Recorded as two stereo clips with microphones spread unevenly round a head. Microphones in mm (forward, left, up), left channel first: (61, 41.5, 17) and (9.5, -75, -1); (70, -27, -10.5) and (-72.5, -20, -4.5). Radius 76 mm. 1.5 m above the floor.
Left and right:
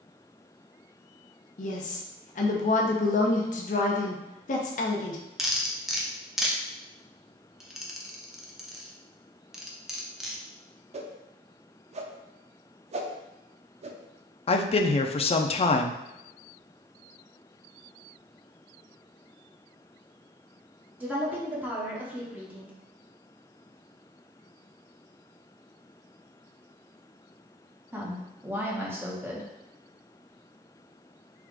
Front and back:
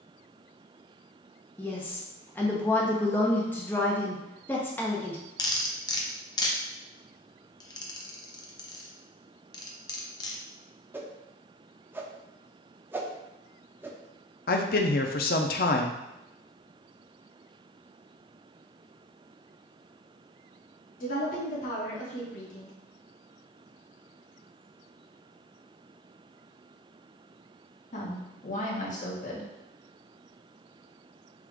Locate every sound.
1.6 s a woman speaking: 75° left, 0.8 m
5.4 s cutlery clinking: 10° right, 0.7 m
10.9 s a whoosh: 110° right, 0.5 m
14.5 s a man speaking: 20° left, 0.5 m
21.0 s a woman speaking: 35° right, 1.1 m
27.9 s a woman speaking: 40° right, 1.3 m